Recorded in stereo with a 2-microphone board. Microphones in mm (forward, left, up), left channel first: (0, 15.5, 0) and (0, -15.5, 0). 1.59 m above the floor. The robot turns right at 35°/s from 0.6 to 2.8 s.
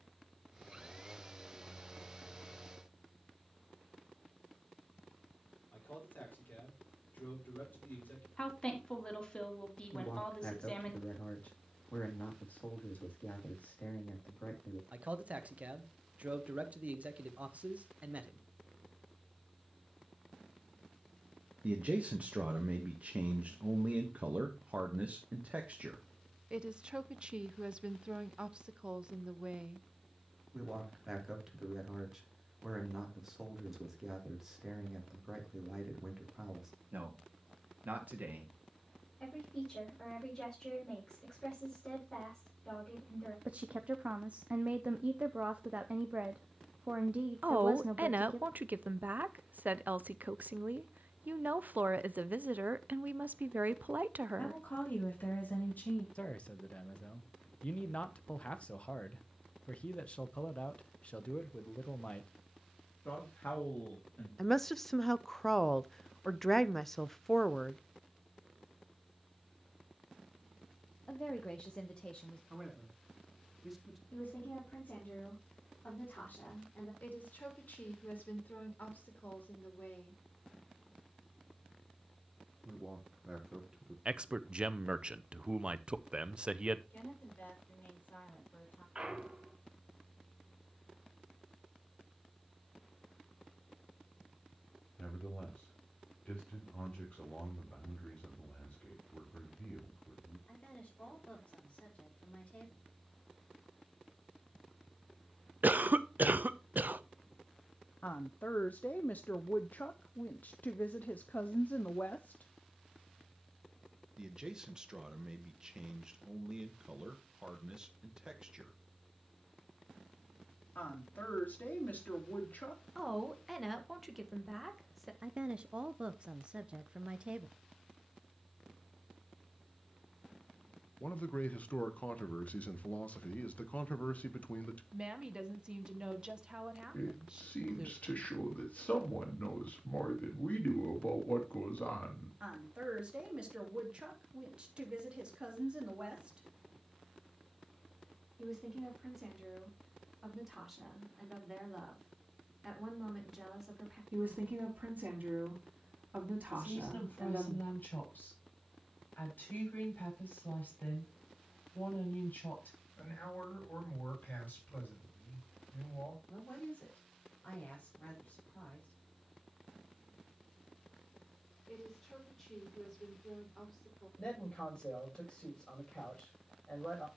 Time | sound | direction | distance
5.7 | a man speaking | 70° left (ahead or behind) | 4.5 m
8.4 | a woman speaking | 30° left (ahead or behind) | 2.5 m
9.9 | a man speaking | 65° left (ahead or behind) | 3 m
14.9 | a man speaking | 50° right (ahead or behind) | 1.2 m
21.6 | a man speaking | 50° right (ahead or behind) | 1.2 m
26.5 | a woman speaking | 35° right (ahead or behind) | 0.7 m
30.5 | a man speaking | 15° right (ahead or behind) | 3 m
36.9 | a man speaking | 75° right (ahead or behind) | 2 m
39.2 | a woman speaking | 25° left (ahead or behind) | 5.5 m
43.5 | a woman speaking | 50° right (ahead or behind) | 0.6 m
47.4 | a woman speaking | 70° right (ahead or behind) | 0.5 m
54.4 | a woman speaking | 70° left (ahead or behind) | 1.9 m
56.1 | a man speaking | 45° left (ahead or behind) | 0.8 m
63.0 | a man speaking | 60° left (ahead or behind) | 2 m
64.4 | a woman speaking | 10° left (ahead or behind) | 0.5 m
71.1 | a woman speaking | 35° left (ahead or behind) | 0.9 m
72.5 | a man speaking | 10° right (ahead or behind) | 3 m
74.1 | a woman speaking | 75° left (ahead or behind) | 4.5 m
77.0 | a woman speaking | 70° left (ahead or behind) | 3 m
82.7 | a man speaking | 10° right (ahead or behind) | 1.4 m
84.0 | a man speaking | 35° right (ahead or behind) | 0.7 m
86.9 | a woman speaking | 75° left (ahead or behind) | 6 m
89.0 | a clunk | 35° right (ahead or behind) | 1.5 m
95.0 | a man speaking | 40° left (ahead or behind) | 5.5 m
100.5 | a woman speaking | 45° left (ahead or behind) | 5 m
105.6 | a cough | 75° right (ahead or behind) | 0.7 m
108.0 | a woman speaking | 65° left (ahead or behind) | 0.5 m
114.2 | a man speaking | 25° right (ahead or behind) | 1.4 m
120.8 | a woman speaking | 70° left (ahead or behind) | 3 m
123.0 | a woman speaking | centre (ahead or behind) | 1.6 m
125.2 | a woman speaking | 35° right (ahead or behind) | 0.5 m
131.0 | a man speaking | 50° left (ahead or behind) | 1.1 m
134.9 | a woman speaking | 30° right (ahead or behind) | 1.2 m
136.9 | a man speaking | 55° left (ahead or behind) | 2.5 m
142.4 | a woman speaking | 35° right (ahead or behind) | 3 m
148.4 | a woman speaking | 10° right (ahead or behind) | 4 m
154.1 | a woman speaking | 60° right (ahead or behind) | 3.5 m
156.6 | a woman speaking | 75° left (ahead or behind) | 6.5 m
163.0 | a man speaking | 65° left (ahead or behind) | 7 m
166.3 | a woman speaking | 55° left (ahead or behind) | 5.5 m
171.7 | a woman speaking | 15° left (ahead or behind) | 5 m
174.2 | a man speaking | 30° left (ahead or behind) | 7.5 m